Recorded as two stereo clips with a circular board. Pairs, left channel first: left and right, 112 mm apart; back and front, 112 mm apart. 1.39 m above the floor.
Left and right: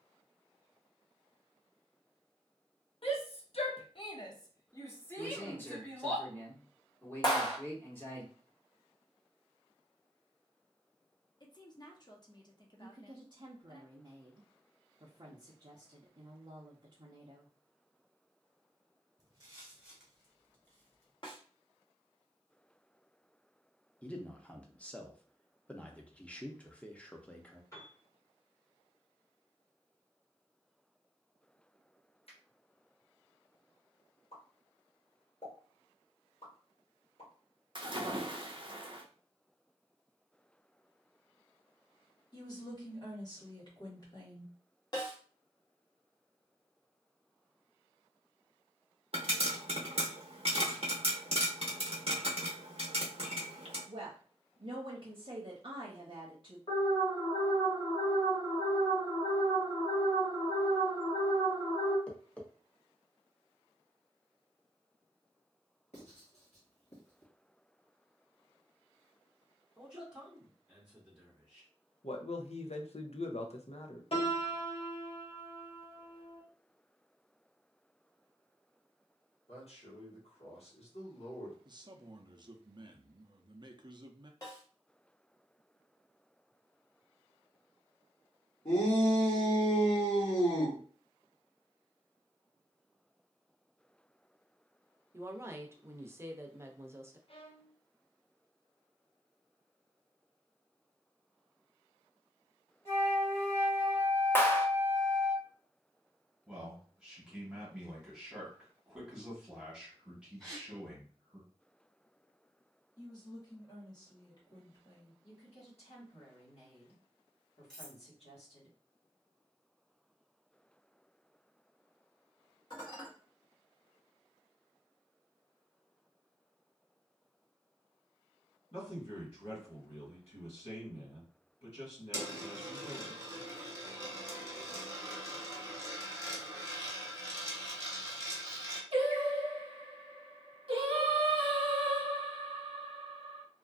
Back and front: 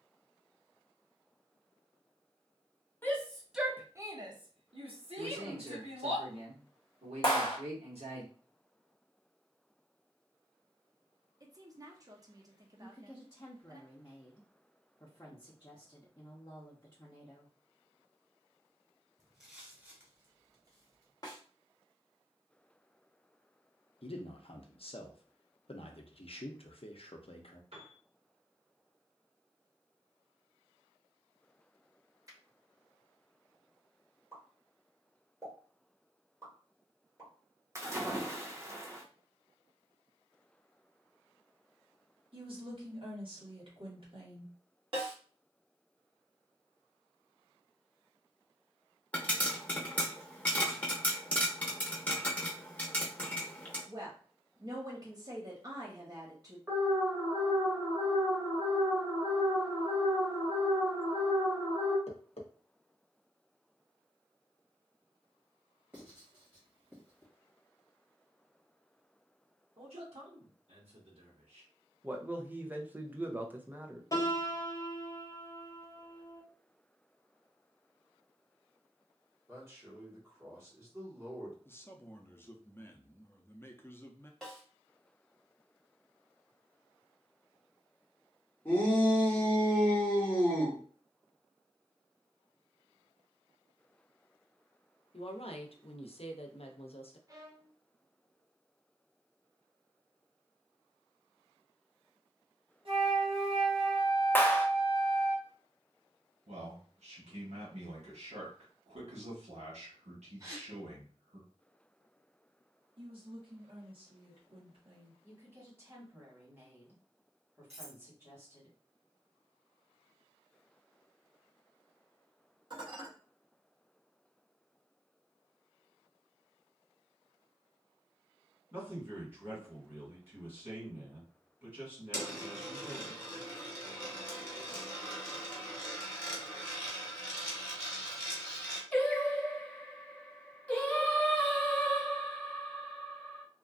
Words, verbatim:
Mister Penis, you seem saying, to be lost. Awakening great anxiety. It seems natural to me to think about it. You could get a temporary maid, her friend suggested in a lull of the tornado. He did not hunt himself, but neither did he shoot or fish or play cards. He was looking earnestly at Gwynplaine. Well, no one can say that I have added to... Hold your tongue, answered the dervish. What will he eventually do about this matter? But surely the cross is the Lord. The suborners of men are the makers of men. Ooh! You are right when you say that Mademoiselle St- Well, she came at me like a shark, quick as a flash, her teeth showing. Her... He was looking earnestly at Gwynplaine. You could get a temporary maid, her friend suggested. Nothing very dreadful, really, to a sane man, but just now.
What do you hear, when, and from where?
3.0 s a shout: 110° left, 0.7 m; by 6.2 s 10° left, 1.4 m
5.2 s a man speaking: 20° left, 1.3 m
7.2 s a clap: 140° left, 0.8 m
11.4 s a woman speaking: 50° left, 0.6 m
12.8 s a woman speaking: 130° right, 0.6 m
19.2 s footsteps: 95° right, 1.5 m; by 21.1 s 40° left, 1.9 m
21.2 s a snare drum: 130° left, 0.9 m
24.0 s a man speaking: 170° left, 0.6 m
27.7 s a piano: 25° left, 1.5 m
32.3 s a finger snap: 60° left, 0.8 m
34.3 s a pop: 60° left, 1.7 m
37.8 s a splash: 60° right, 0.6 m
42.3 s a woman speaking: 40° left, 1.5 m
44.9 s a snare drum: 40° left, 1.4 m
49.1 s a pop: 105° right, 0.8 m
53.9 s a woman speaking: 50° right, 0.8 m
56.7 s an alarm: 70° left, 1.2 m
62.1 s tapping: 170° left, 0.6 m
65.9 s writing: 70° left, 1.6 m
69.8 s a man speaking: 5° right, 0.8 m
72.0 s a man speaking: 75° left, 0.5 m
74.1 s a piano: 120° left, 0.9 m
79.5 s a man speaking: 65° left, 1.3 m
81.7 s a man speaking: 120° right, 0.5 m
84.4 s a snare drum: 95° left, 1.3 m
88.7 s a shout: 105° left, 1.1 m
95.1 s a woman speaking: 155° right, 0.6 m
97.3 s a violin: 55° left, 0.5 m
102.8 s a flute: 25° left, 1.6 m
104.3 s a clap: 130° left, 0.5 m
106.5 s a man speaking: 10° right, 1.3 m
110.4 s a gasp: 10° left, 1.5 m
113.0 s a woman speaking: 35° left, 1.3 m
115.2 s a woman speaking: 65° left, 1.8 m
117.7 s cutlery clinking: 5° left, 1.8 m
122.7 s dishes clattering: 45° left, 1.5 m
128.7 s a man speaking: 65° left, 2.0 m
132.1 s a dropped coin: 125° right, 1.3 m
138.9 s singing: 105° right, 0.7 m